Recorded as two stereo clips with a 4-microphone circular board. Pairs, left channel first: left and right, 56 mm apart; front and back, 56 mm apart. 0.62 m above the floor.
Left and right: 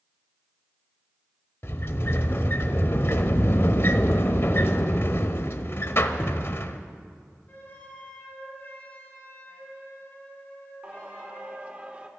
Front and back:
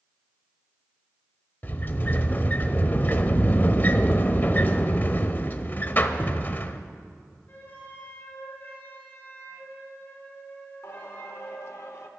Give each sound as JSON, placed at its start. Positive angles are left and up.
{"t": 1.6, "sound": "a sliding door", "azimuth_deg": 50, "distance_m": 0.7}
{"t": 7.5, "sound": "a flute", "azimuth_deg": 45, "distance_m": 5.5}
{"t": 10.8, "sound": "singing", "azimuth_deg": -25, "distance_m": 1.0}